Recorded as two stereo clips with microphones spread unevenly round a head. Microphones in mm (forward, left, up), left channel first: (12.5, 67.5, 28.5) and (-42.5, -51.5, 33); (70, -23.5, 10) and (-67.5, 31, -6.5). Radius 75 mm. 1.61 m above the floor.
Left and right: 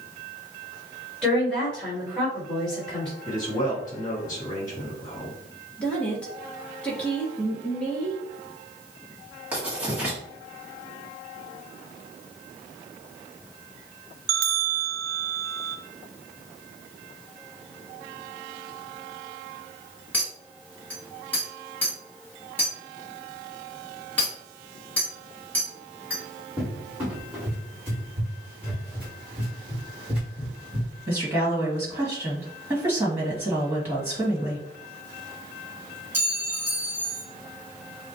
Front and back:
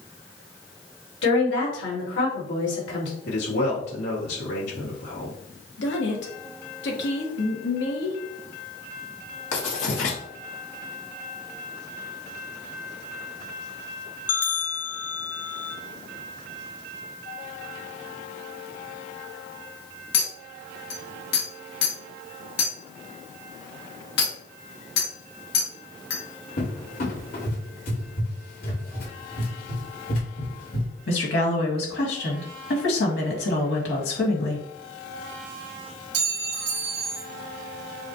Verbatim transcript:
During that time, the Cropper boys had come to... It is well to know this arrangement of the home. Done it? To Keith? Me? Mister Galloway was questioned, and for some minutes it all went on swimmingly.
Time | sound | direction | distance
1.2 | a woman speaking | 20° right | 3 m
3.2 | a man speaking | straight ahead | 3 m
5.8 | a woman speaking | 15° right | 1.7 m
9.5 | writing | 35° right | 1.4 m
14.3 | a bell | 100° right | 0.5 m
20.1 | a clink | 15° right | 2 m
26.6 | a cupboard door | 35° right | 2 m
31.1 | a woman speaking | 40° right | 2 m
36.1 | a clink | 175° left | 1.7 m